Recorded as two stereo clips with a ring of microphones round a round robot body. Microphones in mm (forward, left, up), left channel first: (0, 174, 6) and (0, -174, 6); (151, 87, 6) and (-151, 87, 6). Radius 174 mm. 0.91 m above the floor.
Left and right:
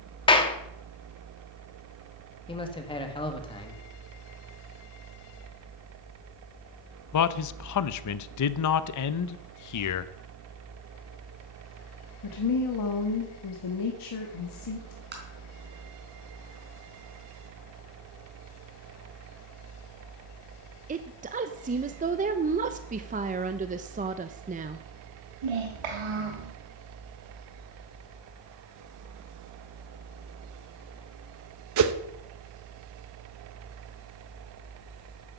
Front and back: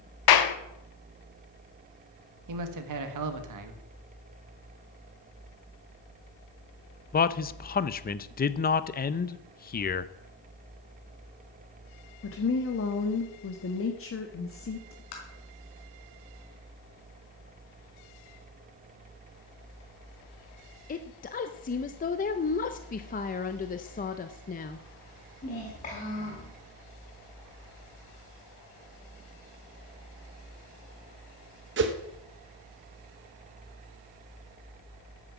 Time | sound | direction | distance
0.3 | a clap | 10° left | 1.2 m
2.5 | a man speaking | 165° left | 1.8 m
7.1 | a man speaking | 60° left | 0.7 m
12.2 | a woman speaking | 50° left | 1.3 m
15.1 | tapping | 25° right | 3.5 m
20.9 | a woman speaking | 40° right | 0.5 m
25.4 | a child speaking | 70° right | 1.4 m
31.8 | a whoosh | 130° right | 0.9 m